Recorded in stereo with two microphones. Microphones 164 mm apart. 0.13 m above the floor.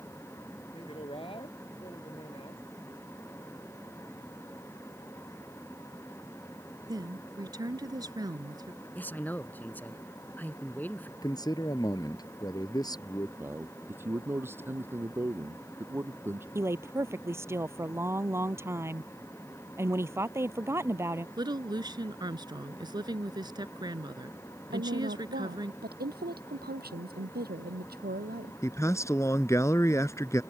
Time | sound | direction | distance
0.7 | a woman speaking | 35° left (ahead or behind) | ?
6.9 | a woman speaking | 25° right (ahead or behind) | ?
8.9 | a man speaking | 10° left (ahead or behind) | ?
11.2 | a man speaking | 25° left (ahead or behind) | ?
13.4 | a man speaking | 15° right (ahead or behind) | ?
16.6 | a woman speaking | 15° right (ahead or behind) | ?
21.4 | a woman speaking | 25° right (ahead or behind) | ?
24.7 | a woman speaking | 75° right (ahead or behind) | ?
28.6 | a man speaking | 20° left (ahead or behind) | ?